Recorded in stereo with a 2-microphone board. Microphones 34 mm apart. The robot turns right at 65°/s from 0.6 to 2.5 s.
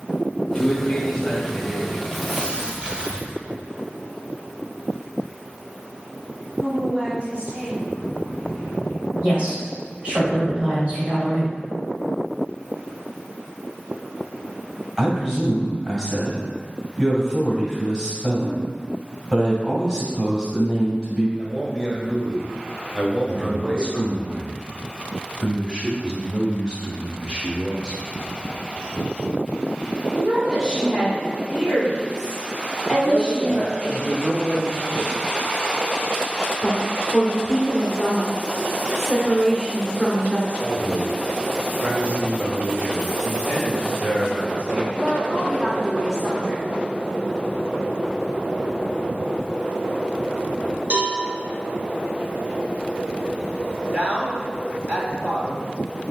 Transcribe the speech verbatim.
You will really start feeling. Will the wax stay? Yes, shortly replied Mister Galloway. I presume, I said, you have authority for this spelling, but I have always supposed the name to be... I won't be unruly. I won't run away from you. And the ship is no use to me as she was. Not that she had ears. At least she had but for the people of God, separation from God. Well, all have to be somewhere. Down at the bottom.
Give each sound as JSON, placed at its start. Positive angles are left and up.
{"t": 0.6, "sound": "a man speaking", "azimuth_deg": 110, "distance_m": 1.1}
{"t": 2.1, "sound": "tearing paper", "side_deg": -5, "distance_m": 0.7}
{"t": 6.6, "sound": "a woman speaking", "side_deg": -30, "distance_m": 1.7}
{"t": 9.2, "sound": "a woman speaking", "side_deg": -25, "distance_m": 2.0}
{"t": 15.0, "sound": "a man speaking", "side_deg": -20, "distance_m": 2.0}
{"t": 21.4, "sound": "a man speaking", "side_deg": 5, "distance_m": 1.0}
{"t": 23.3, "sound": "a man speaking", "side_deg": -25, "distance_m": 0.7}
{"t": 30.1, "sound": "a woman speaking", "side_deg": -15, "distance_m": 1.7}
{"t": 32.9, "sound": "a man speaking", "side_deg": 30, "distance_m": 0.8}
{"t": 36.6, "sound": "a woman speaking", "side_deg": -5, "distance_m": 0.9}
{"t": 40.5, "sound": "a man speaking", "side_deg": -30, "distance_m": 0.9}
{"t": 43.2, "sound": "a man speaking", "side_deg": -45, "distance_m": 1.4}
{"t": 45.0, "sound": "a woman speaking", "side_deg": -15, "distance_m": 0.9}
{"t": 50.9, "sound": "a cowbell", "side_deg": -50, "distance_m": 1.7}
{"t": 53.9, "sound": "a man speaking", "side_deg": -30, "distance_m": 0.9}